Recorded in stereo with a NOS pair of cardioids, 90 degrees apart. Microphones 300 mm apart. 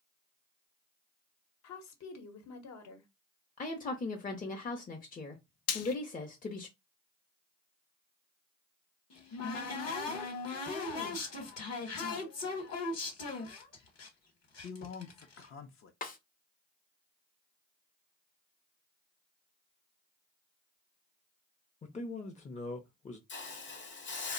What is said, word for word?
How speedy with my daughter? I am talking of renting a house next year, and Liddy says to be sure. Bleistift halten. Heizung und Stift. He longed for conflict. What they wanted to know was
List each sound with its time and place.
1.6 s a woman speaking: 65° left, 0.9 m
3.6 s a woman speaking: 30° left, 0.6 m
5.7 s frying: 55° left, 0.6 m
9.1 s a cupboard door: 55° left, 1.1 m
14.6 s a man speaking: 45° left, 0.5 m
16.0 s a snare drum: 30° left, 0.6 m
21.8 s a man speaking: 25° left, 0.6 m
23.3 s a hiss: 40° left, 0.8 m